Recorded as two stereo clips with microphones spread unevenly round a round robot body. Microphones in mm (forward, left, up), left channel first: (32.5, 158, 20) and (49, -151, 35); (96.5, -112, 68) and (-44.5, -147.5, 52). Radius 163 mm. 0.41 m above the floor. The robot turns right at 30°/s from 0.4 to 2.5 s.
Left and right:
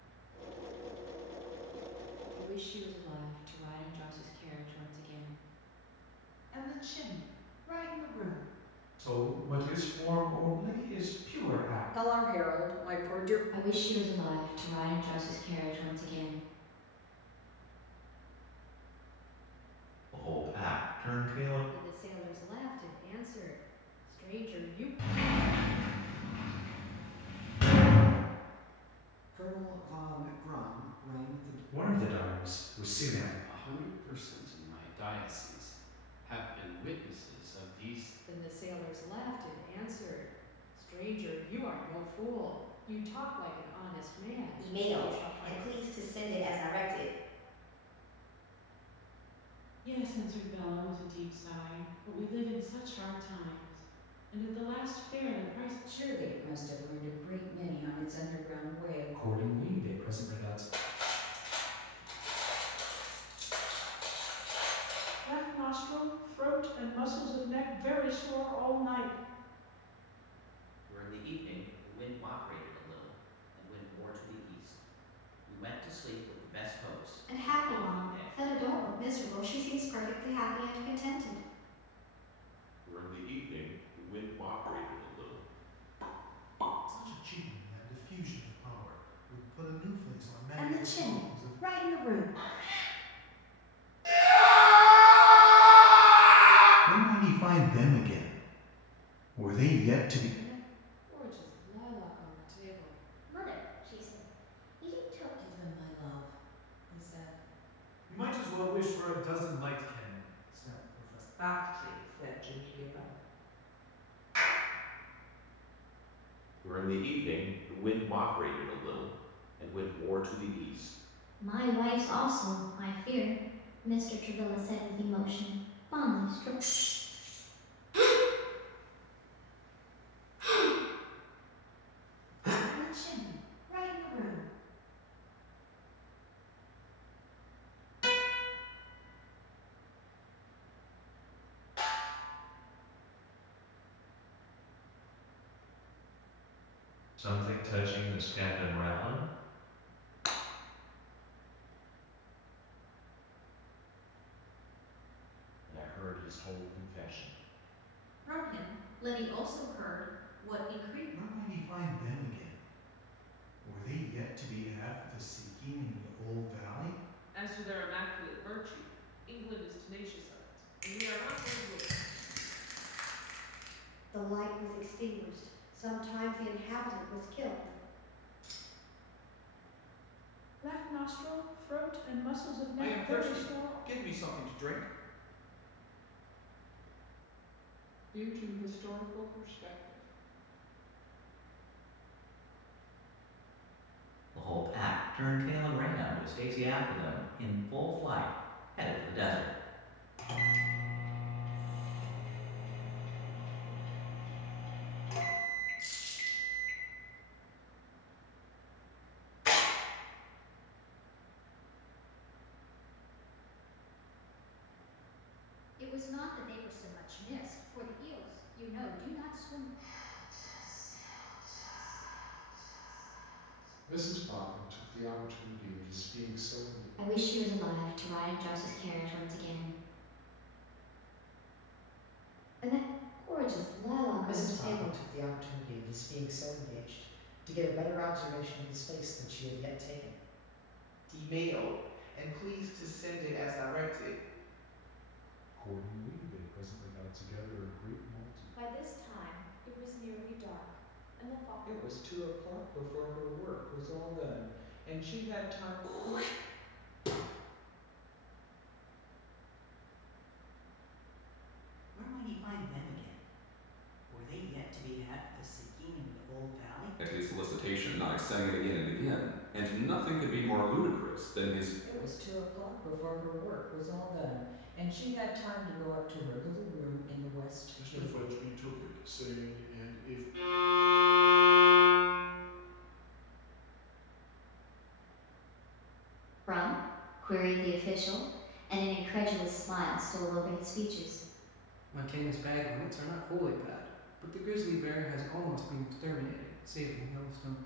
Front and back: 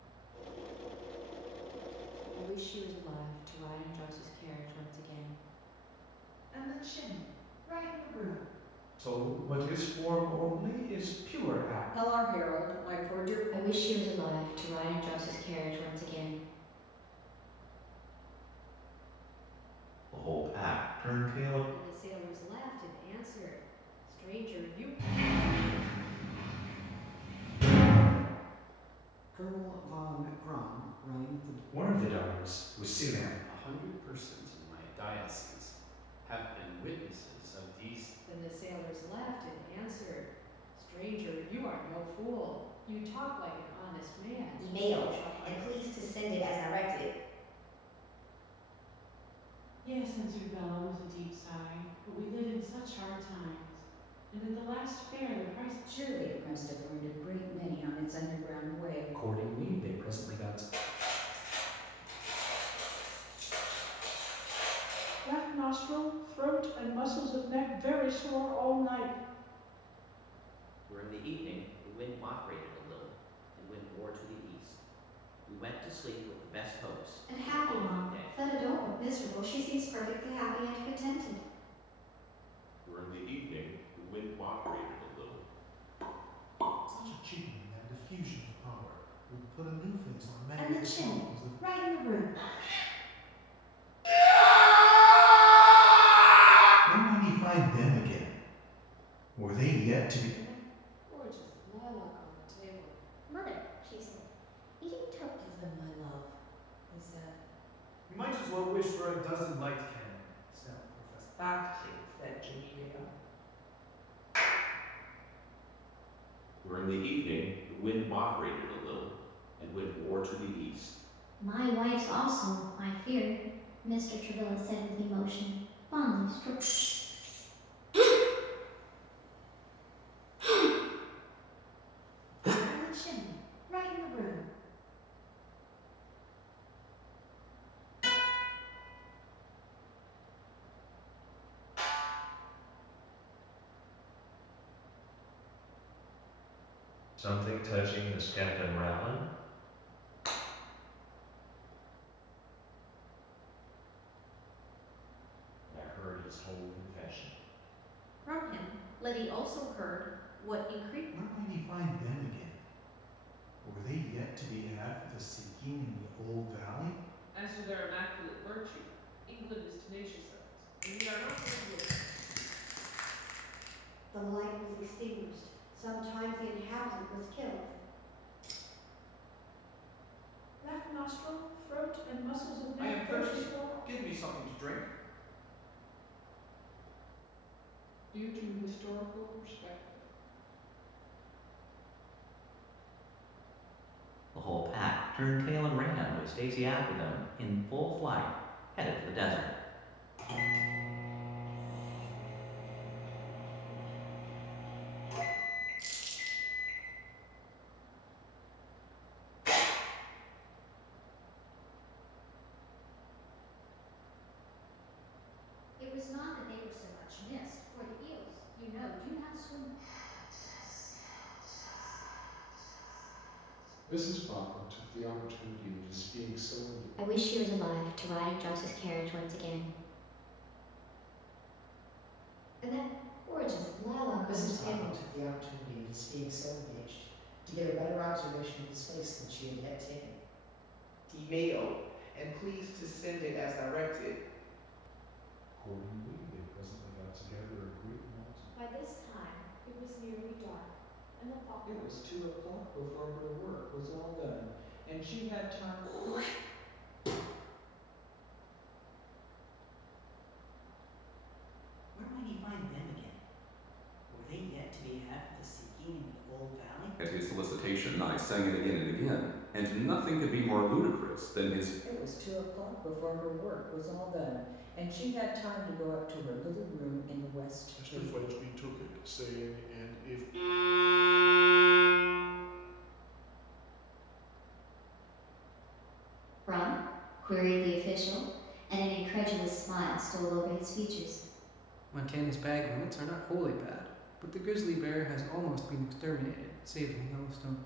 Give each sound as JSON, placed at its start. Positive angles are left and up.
{"t": 2.4, "sound": "a woman speaking", "azimuth_deg": -50, "distance_m": 0.8}
{"t": 6.5, "sound": "a woman speaking", "azimuth_deg": 120, "distance_m": 1.1}
{"t": 9.0, "sound": "a man speaking", "azimuth_deg": -80, "distance_m": 1.8}
{"t": 11.9, "sound": "a woman speaking", "azimuth_deg": 5, "distance_m": 1.0}
{"t": 13.5, "sound": "a woman speaking", "azimuth_deg": -90, "distance_m": 1.9}
{"t": 20.1, "sound": "a man speaking", "azimuth_deg": -125, "distance_m": 1.6}
{"t": 21.7, "sound": "a woman speaking", "azimuth_deg": 15, "distance_m": 1.5}
{"t": 25.0, "sound": "a sliding door", "azimuth_deg": 145, "distance_m": 1.1}
{"t": 29.3, "sound": "a man speaking", "azimuth_deg": -70, "distance_m": 0.8}
{"t": 31.7, "sound": "a man speaking", "azimuth_deg": -20, "distance_m": 1.5}
{"t": 33.4, "sound": "a man speaking", "azimuth_deg": -100, "distance_m": 1.3}
{"t": 38.3, "sound": "a woman speaking", "azimuth_deg": 35, "distance_m": 1.0}
{"t": 44.6, "sound": "a woman speaking", "azimuth_deg": -30, "distance_m": 1.3}
{"t": 49.8, "sound": "a woman speaking", "azimuth_deg": 150, "distance_m": 1.2}
{"t": 55.9, "sound": "a woman speaking", "azimuth_deg": -65, "distance_m": 1.7}
{"t": 59.1, "sound": "a man speaking", "azimuth_deg": -85, "distance_m": 1.5}
{"t": 60.7, "sound": "cutlery clinking", "azimuth_deg": 25, "distance_m": 0.9}
{"t": 65.2, "sound": "a woman speaking", "azimuth_deg": -120, "distance_m": 1.1}
{"t": 70.9, "sound": "a man speaking", "azimuth_deg": -105, "distance_m": 1.2}
{"t": 77.3, "sound": "a woman speaking", "azimuth_deg": 155, "distance_m": 1.8}
{"t": 82.9, "sound": "a man speaking", "azimuth_deg": -20, "distance_m": 0.9}
{"t": 84.7, "sound": "a pop", "azimuth_deg": -65, "distance_m": 1.5}
{"t": 86.9, "sound": "a man speaking", "azimuth_deg": -135, "distance_m": 1.2}
{"t": 90.6, "sound": "a woman speaking", "azimuth_deg": 25, "distance_m": 0.8}
{"t": 92.3, "sound": "a cat meowing", "azimuth_deg": -175, "distance_m": 0.8}
{"t": 94.0, "sound": "a scream", "azimuth_deg": -15, "distance_m": 0.9}
{"t": 96.9, "sound": "a man speaking", "azimuth_deg": 0, "distance_m": 1.5}
{"t": 100.4, "sound": "a woman speaking", "azimuth_deg": -50, "distance_m": 2.0}
{"t": 103.3, "sound": "a woman speaking", "azimuth_deg": -90, "distance_m": 0.8}
{"t": 105.4, "sound": "a woman speaking", "azimuth_deg": 160, "distance_m": 1.6}
{"t": 108.1, "sound": "a man speaking", "azimuth_deg": -95, "distance_m": 1.7}
{"t": 111.4, "sound": "a woman speaking", "azimuth_deg": -40, "distance_m": 1.9}
{"t": 114.3, "sound": "a clap", "azimuth_deg": -60, "distance_m": 1.6}
{"t": 116.6, "sound": "a man speaking", "azimuth_deg": 15, "distance_m": 0.9}
{"t": 121.4, "sound": "a woman speaking", "azimuth_deg": 165, "distance_m": 1.3}
{"t": 126.6, "sound": "keys jangling", "azimuth_deg": -90, "distance_m": 1.6}
{"t": 127.9, "sound": "a gasp", "azimuth_deg": -120, "distance_m": 0.8}
{"t": 132.7, "sound": "a woman speaking", "azimuth_deg": -20, "distance_m": 1.9}
{"t": 138.0, "sound": "a guitar", "azimuth_deg": 15, "distance_m": 1.8}
{"t": 141.8, "sound": "a snare drum", "azimuth_deg": 30, "distance_m": 1.9}
{"t": 147.2, "sound": "a man speaking", "azimuth_deg": -55, "distance_m": 1.9}
{"t": 150.2, "sound": "breaking glass", "azimuth_deg": 40, "distance_m": 0.9}
{"t": 155.7, "sound": "a man speaking", "azimuth_deg": 85, "distance_m": 1.3}
{"t": 158.3, "sound": "a woman speaking", "azimuth_deg": -95, "distance_m": 1.2}
{"t": 161.1, "sound": "a man speaking", "azimuth_deg": -130, "distance_m": 1.3}
{"t": 167.3, "sound": "a woman speaking", "azimuth_deg": 180, "distance_m": 1.1}
{"t": 170.8, "sound": "crushing", "azimuth_deg": -60, "distance_m": 0.8}
{"t": 174.1, "sound": "a woman speaking", "azimuth_deg": 150, "distance_m": 1.1}
{"t": 178.4, "sound": "scissors", "azimuth_deg": -130, "distance_m": 0.9}
{"t": 180.6, "sound": "a woman speaking", "azimuth_deg": 0, "distance_m": 1.3}
{"t": 182.8, "sound": "a man speaking", "azimuth_deg": 100, "distance_m": 0.8}
{"t": 188.1, "sound": "a woman speaking", "azimuth_deg": -10, "distance_m": 1.2}
{"t": 194.3, "sound": "a man speaking", "azimuth_deg": -75, "distance_m": 1.0}
{"t": 200.2, "sound": "a microwave", "azimuth_deg": 35, "distance_m": 0.7}
{"t": 205.8, "sound": "crumpling", "azimuth_deg": -135, "distance_m": 0.9}
{"t": 209.4, "sound": "tearing paper", "azimuth_deg": 40, "distance_m": 0.6}
{"t": 215.8, "sound": "a woman speaking", "azimuth_deg": 100, "distance_m": 1.1}
{"t": 219.8, "sound": "whispering", "azimuth_deg": 50, "distance_m": 0.8}
{"t": 223.9, "sound": "a man speaking", "azimuth_deg": -25, "distance_m": 1.8}
{"t": 227.0, "sound": "a woman speaking", "azimuth_deg": -75, "distance_m": 1.1}
{"t": 232.6, "sound": "a woman speaking", "azimuth_deg": 10, "distance_m": 1.6}
{"t": 234.2, "sound": "a man speaking", "azimuth_deg": 175, "distance_m": 1.7}
{"t": 241.1, "sound": "a woman speaking", "azimuth_deg": -10, "distance_m": 1.8}
{"t": 245.6, "sound": "a man speaking", "azimuth_deg": 165, "distance_m": 1.6}
{"t": 248.6, "sound": "a woman speaking", "azimuth_deg": 40, "distance_m": 1.0}
{"t": 251.7, "sound": "a woman speaking", "azimuth_deg": 10, "distance_m": 1.4}
{"t": 255.8, "sound": "throat clearing", "azimuth_deg": 40, "distance_m": 0.6}
{"t": 261.9, "sound": "a man speaking", "azimuth_deg": -15, "distance_m": 1.2}
{"t": 267.0, "sound": "a man speaking", "azimuth_deg": -140, "distance_m": 0.8}
{"t": 271.8, "sound": "a woman speaking", "azimuth_deg": -100, "distance_m": 1.7}
{"t": 277.8, "sound": "a man speaking", "azimuth_deg": -80, "distance_m": 1.2}
{"t": 280.3, "sound": "a violin", "azimuth_deg": -140, "distance_m": 1.8}
{"t": 286.5, "sound": "a woman speaking", "azimuth_deg": 175, "distance_m": 1.4}
{"t": 291.9, "sound": "a man speaking", "azimuth_deg": -95, "distance_m": 0.8}